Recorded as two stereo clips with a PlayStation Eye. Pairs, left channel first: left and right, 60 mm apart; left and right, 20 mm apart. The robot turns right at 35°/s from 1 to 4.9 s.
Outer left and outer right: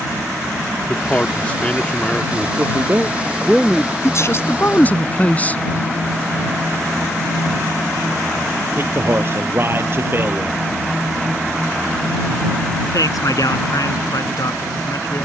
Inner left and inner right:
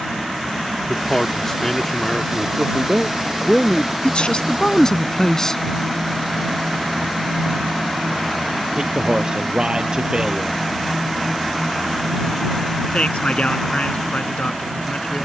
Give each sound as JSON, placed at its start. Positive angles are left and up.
{"t": 0.9, "sound": "a man speaking", "side_deg": 20}
{"t": 2.6, "sound": "a woman speaking", "azimuth_deg": -40}
{"t": 4.0, "sound": "a man speaking", "azimuth_deg": 125}
{"t": 8.8, "sound": "a man speaking", "side_deg": -40}
{"t": 12.9, "sound": "a man speaking", "side_deg": 80}